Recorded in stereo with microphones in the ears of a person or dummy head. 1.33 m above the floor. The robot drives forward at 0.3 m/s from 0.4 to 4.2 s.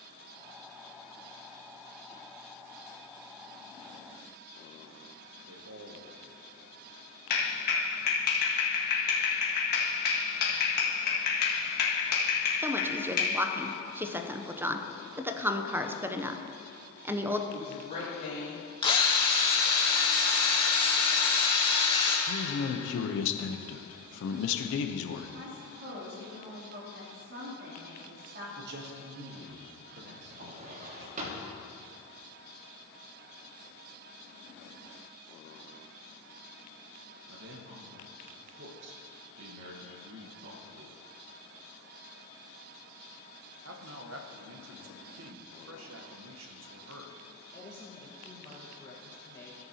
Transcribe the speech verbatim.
So much easier than walking, she said to Uncle John, but the common car is good enough. And the old... Use the brake cane. Here's another curious anecdote from Mister Davies' work. I suppose we can only hope that something makes him stop. Justin Bieber, perhaps. Now then onwards, towards the American Green Northwood. Half an hour after the entrance of the king, fresh acclamations were heard. Edison had a few minor corrections to make.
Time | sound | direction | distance
5.5 | a man speaking | 70° right (ahead or behind) | 0.9 m
7.3 | a clap | 55° left (ahead or behind) | 1.5 m
12.6 | a woman speaking | 15° right (ahead or behind) | 0.6 m
17.5 | a woman speaking | 50° left (ahead or behind) | 3.5 m
18.8 | a drill | 30° left (ahead or behind) | 1.7 m
22.3 | a man speaking | 70° left (ahead or behind) | 0.7 m
25.3 | a woman speaking | 50° right (ahead or behind) | 3 m
28.6 | a man speaking | 65° right (ahead or behind) | 1.3 m
30.3 | a drawer | 40° right (ahead or behind) | 1.3 m
37.3 | a man speaking | 65° right (ahead or behind) | 1.4 m
43.6 | a man speaking | 70° right (ahead or behind) | 1.1 m
47.5 | a woman speaking | 15° left (ahead or behind) | 1.4 m